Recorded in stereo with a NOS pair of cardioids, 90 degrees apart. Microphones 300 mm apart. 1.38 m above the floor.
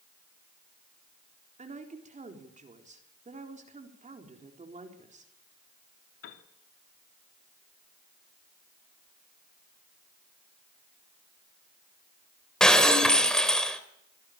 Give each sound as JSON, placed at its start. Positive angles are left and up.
{"t": 1.6, "sound": "a woman speaking", "azimuth_deg": -25, "distance_m": 4.0}
{"t": 6.2, "sound": "a piano", "azimuth_deg": 50, "distance_m": 3.0}
{"t": 12.6, "sound": "breaking glass", "azimuth_deg": 5, "distance_m": 3.5}